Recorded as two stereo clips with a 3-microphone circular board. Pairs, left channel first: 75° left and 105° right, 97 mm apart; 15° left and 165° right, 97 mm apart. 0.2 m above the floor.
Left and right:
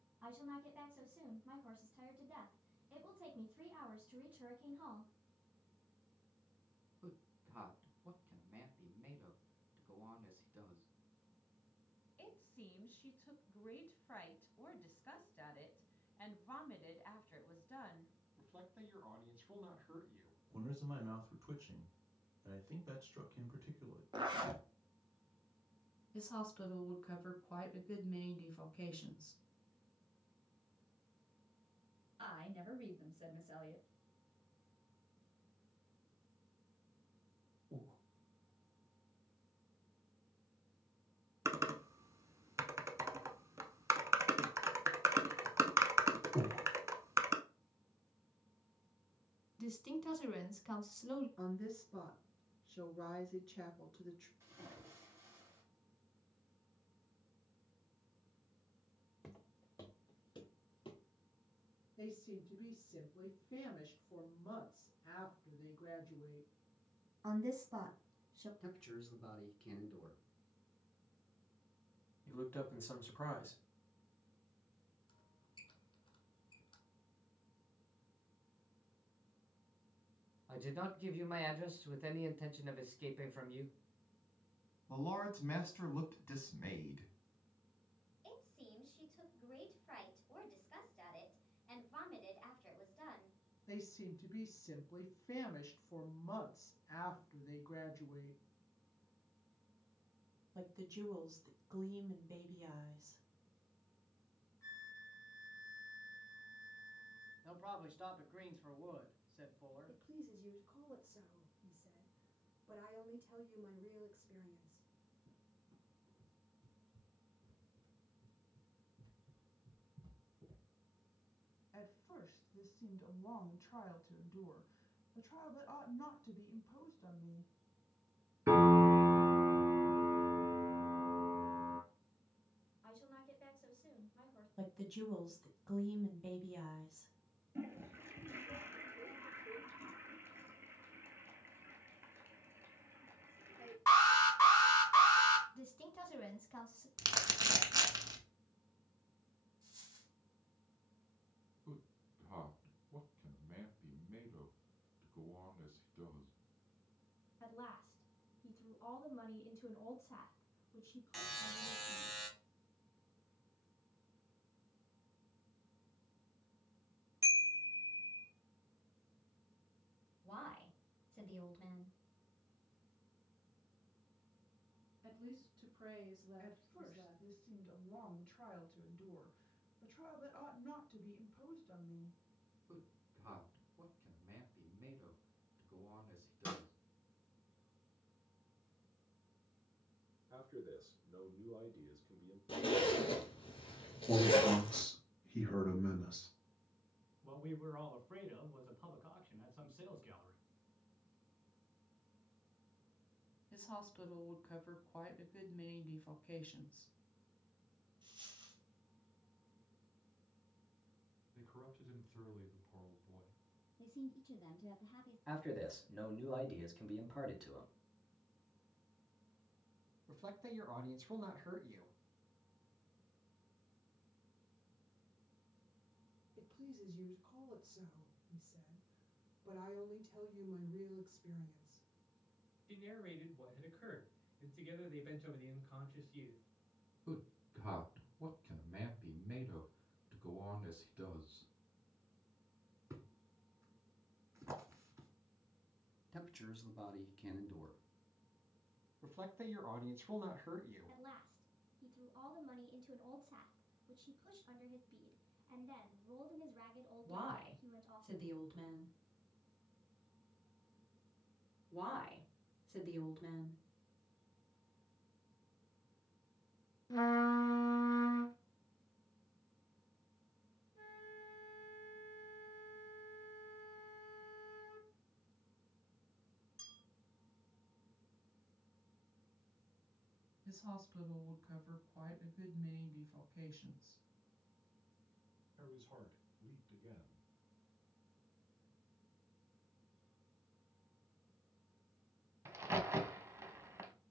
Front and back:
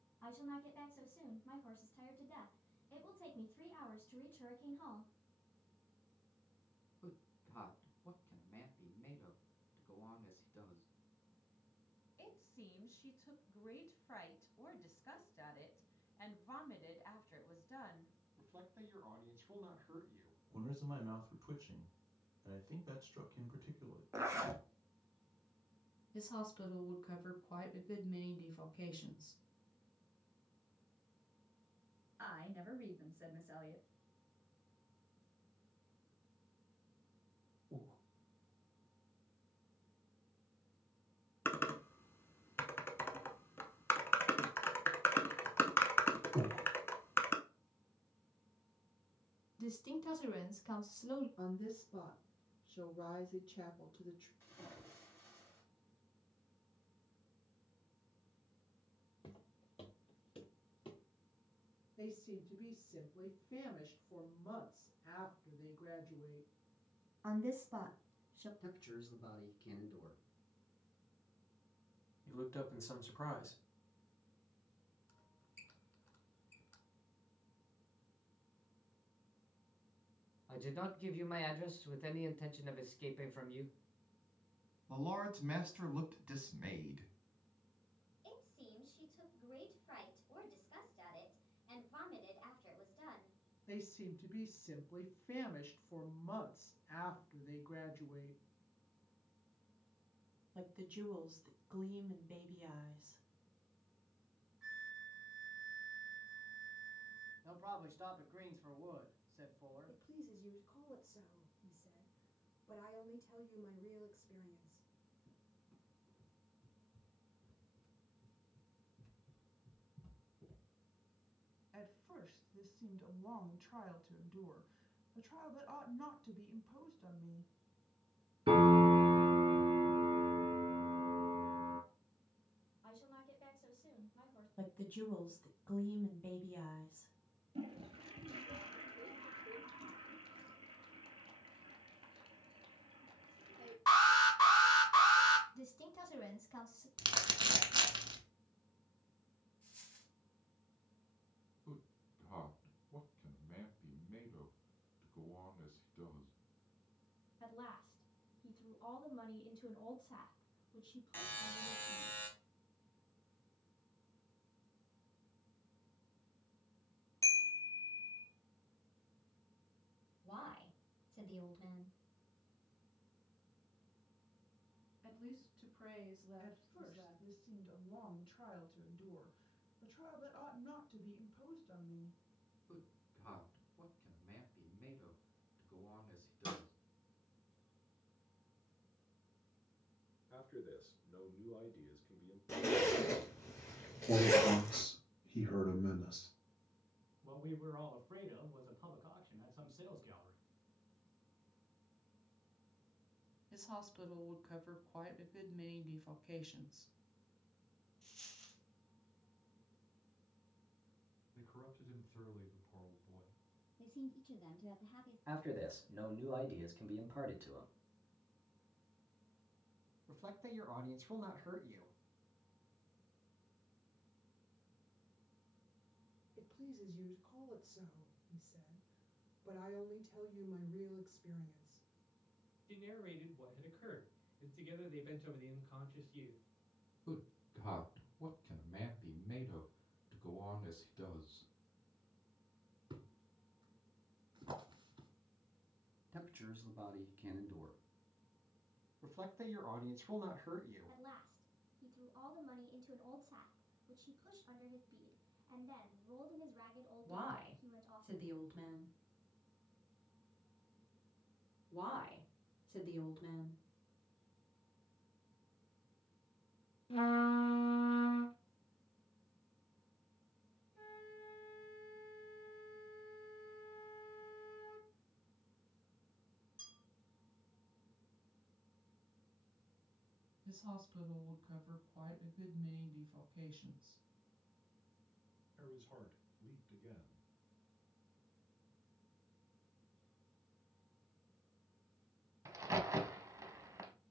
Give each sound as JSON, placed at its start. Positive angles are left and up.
{"t": 0.2, "sound": "a woman speaking", "azimuth_deg": -40, "distance_m": 1.6}
{"t": 7.0, "sound": "a man speaking", "azimuth_deg": -40, "distance_m": 1.6}
{"t": 12.2, "sound": "a woman speaking", "azimuth_deg": 25, "distance_m": 1.1}
{"t": 18.4, "sound": "a man speaking", "azimuth_deg": -155, "distance_m": 1.4}
{"t": 20.5, "sound": "a man speaking", "azimuth_deg": -140, "distance_m": 1.9}
{"t": 24.1, "sound": "a zipper", "azimuth_deg": -115, "distance_m": 0.9}
{"t": 26.1, "sound": "a woman speaking", "azimuth_deg": 0, "distance_m": 2.0}
{"t": 32.2, "sound": "a woman speaking", "azimuth_deg": -100, "distance_m": 2.5}
{"t": 37.7, "sound": "breathing", "azimuth_deg": -130, "distance_m": 1.6}
{"t": 41.5, "sound": "typing on a keyboard", "azimuth_deg": -45, "distance_m": 0.5}
{"t": 46.4, "sound": "breathing", "azimuth_deg": -165, "distance_m": 1.3}
{"t": 49.6, "sound": "a woman speaking", "azimuth_deg": -10, "distance_m": 1.5}
{"t": 51.4, "sound": "a woman speaking", "azimuth_deg": -10, "distance_m": 2.5}
{"t": 54.4, "sound": "a splash", "azimuth_deg": -45, "distance_m": 3.0}
{"t": 59.2, "sound": "footsteps", "azimuth_deg": -15, "distance_m": 1.0}
{"t": 62.0, "sound": "a woman speaking", "azimuth_deg": 50, "distance_m": 1.6}
{"t": 67.2, "sound": "a woman speaking", "azimuth_deg": -110, "distance_m": 1.3}
{"t": 68.6, "sound": "a man speaking", "azimuth_deg": -5, "distance_m": 2.5}
{"t": 72.3, "sound": "a man speaking", "azimuth_deg": 35, "distance_m": 1.4}
{"t": 75.1, "sound": "a squeak", "azimuth_deg": 80, "distance_m": 1.1}
{"t": 80.5, "sound": "a man speaking", "azimuth_deg": -45, "distance_m": 1.1}
{"t": 84.9, "sound": "a man speaking", "azimuth_deg": 125, "distance_m": 1.6}
{"t": 88.2, "sound": "a woman speaking", "azimuth_deg": -5, "distance_m": 4.0}
{"t": 93.7, "sound": "a woman speaking", "azimuth_deg": 60, "distance_m": 1.2}
{"t": 100.5, "sound": "a woman speaking", "azimuth_deg": -100, "distance_m": 1.6}
{"t": 104.6, "sound": "a flute", "azimuth_deg": 115, "distance_m": 1.1}
{"t": 107.4, "sound": "a man speaking", "azimuth_deg": -170, "distance_m": 1.1}
{"t": 109.9, "sound": "a woman speaking", "azimuth_deg": -35, "distance_m": 3.0}
{"t": 115.3, "sound": "a cupboard door", "azimuth_deg": -80, "distance_m": 1.3}
{"t": 121.7, "sound": "a woman speaking", "azimuth_deg": 105, "distance_m": 1.5}
{"t": 128.5, "sound": "a piano", "azimuth_deg": -160, "distance_m": 2.0}
{"t": 132.8, "sound": "a woman speaking", "azimuth_deg": -5, "distance_m": 3.5}
{"t": 134.6, "sound": "a woman speaking", "azimuth_deg": -15, "distance_m": 1.2}
{"t": 137.6, "sound": "a toilet flushing", "azimuth_deg": -170, "distance_m": 0.6}
{"t": 143.9, "sound": "an alarm", "azimuth_deg": 25, "distance_m": 2.5}
{"t": 145.6, "sound": "a woman speaking", "azimuth_deg": 15, "distance_m": 1.1}
{"t": 147.0, "sound": "crumpling", "azimuth_deg": -145, "distance_m": 0.7}
{"t": 149.6, "sound": "a dropped coin", "azimuth_deg": -60, "distance_m": 1.9}
{"t": 151.7, "sound": "a man speaking", "azimuth_deg": -45, "distance_m": 1.4}
{"t": 157.4, "sound": "a woman speaking", "azimuth_deg": 25, "distance_m": 2.0}
{"t": 161.1, "sound": "a buzzer", "azimuth_deg": -15, "distance_m": 1.3}
{"t": 167.2, "sound": "a chime", "azimuth_deg": -40, "distance_m": 1.2}
{"t": 170.2, "sound": "a woman speaking", "azimuth_deg": -5, "distance_m": 3.5}
{"t": 175.0, "sound": "a woman speaking", "azimuth_deg": -85, "distance_m": 2.5}
{"t": 176.4, "sound": "a woman speaking", "azimuth_deg": 0, "distance_m": 3.5}
{"t": 182.7, "sound": "a man speaking", "azimuth_deg": -50, "distance_m": 2.5}
{"t": 186.4, "sound": "a snare drum", "azimuth_deg": 5, "distance_m": 2.0}
{"t": 190.3, "sound": "a man speaking", "azimuth_deg": -60, "distance_m": 2.5}
{"t": 192.5, "sound": "a zipper", "azimuth_deg": 75, "distance_m": 1.2}
{"t": 194.1, "sound": "a man speaking", "azimuth_deg": 0, "distance_m": 2.5}
{"t": 197.2, "sound": "a man speaking", "azimuth_deg": -165, "distance_m": 2.0}
{"t": 203.5, "sound": "a woman speaking", "azimuth_deg": 115, "distance_m": 1.0}
{"t": 208.0, "sound": "a dropped coin", "azimuth_deg": -70, "distance_m": 1.4}
{"t": 211.3, "sound": "a man speaking", "azimuth_deg": -25, "distance_m": 2.0}
{"t": 213.8, "sound": "a woman speaking", "azimuth_deg": 20, "distance_m": 2.0}
{"t": 215.3, "sound": "a man speaking", "azimuth_deg": 180, "distance_m": 1.1}
{"t": 220.1, "sound": "a man speaking", "azimuth_deg": -120, "distance_m": 1.2}
{"t": 226.4, "sound": "a woman speaking", "azimuth_deg": -75, "distance_m": 3.0}
{"t": 232.7, "sound": "a man speaking", "azimuth_deg": -15, "distance_m": 4.0}
{"t": 237.1, "sound": "a man speaking", "azimuth_deg": -30, "distance_m": 3.5}
{"t": 242.9, "sound": "a thud", "azimuth_deg": -155, "distance_m": 1.1}
{"t": 246.1, "sound": "a man speaking", "azimuth_deg": 170, "distance_m": 1.1}
{"t": 249.0, "sound": "a man speaking", "azimuth_deg": -140, "distance_m": 1.1}
{"t": 250.9, "sound": "a woman speaking", "azimuth_deg": -125, "distance_m": 1.8}
{"t": 257.1, "sound": "a woman speaking", "azimuth_deg": -90, "distance_m": 3.0}
{"t": 261.7, "sound": "a woman speaking", "azimuth_deg": -15, "distance_m": 3.5}
{"t": 266.9, "sound": "a trumpet", "azimuth_deg": 25, "distance_m": 0.5}
{"t": 270.8, "sound": "a flute", "azimuth_deg": -65, "distance_m": 3.5}
{"t": 276.6, "sound": "a bell", "azimuth_deg": -5, "distance_m": 1.9}
{"t": 280.4, "sound": "a woman speaking", "azimuth_deg": -150, "distance_m": 2.5}
{"t": 285.6, "sound": "a man speaking", "azimuth_deg": -80, "distance_m": 3.5}
{"t": 292.4, "sound": "a crack", "azimuth_deg": -140, "distance_m": 0.6}